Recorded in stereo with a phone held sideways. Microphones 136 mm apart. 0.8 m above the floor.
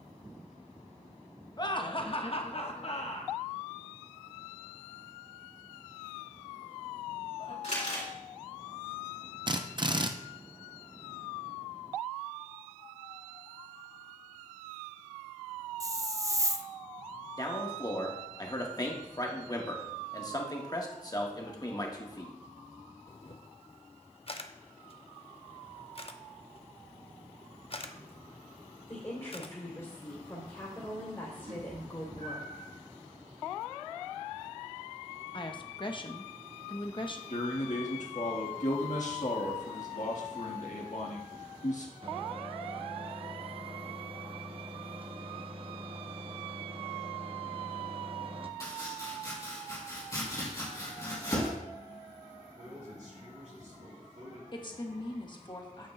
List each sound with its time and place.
1.6 s laughter: 30° left (ahead or behind), 0.7 m; by 7.5 s 45° left (ahead or behind), 4 m
7.6 s crumpling: 55° left (ahead or behind), 3.5 m
9.5 s a drill: 35° right (ahead or behind), 0.6 m
15.8 s a hiss: 25° right (ahead or behind), 0.5 m
17.4 s a man speaking: 30° left (ahead or behind), 1.3 m
23.1 s a camera shutter: 45° left (ahead or behind), 0.5 m
28.9 s a woman speaking: 20° left (ahead or behind), 2.5 m
31.5 s a cat meowing: 80° right, 3.5 m
35.3 s a woman speaking: 35° left (ahead or behind), 0.7 m
37.3 s a man speaking: 60° left (ahead or behind), 1.3 m
42.0 s a microwave: 40° right (ahead or behind), 0.5 m
48.6 s chopping: 25° left (ahead or behind), 3.5 m
52.5 s a man speaking: 65° right (ahead or behind), 4 m
54.5 s a woman speaking: 35° left (ahead or behind), 1.1 m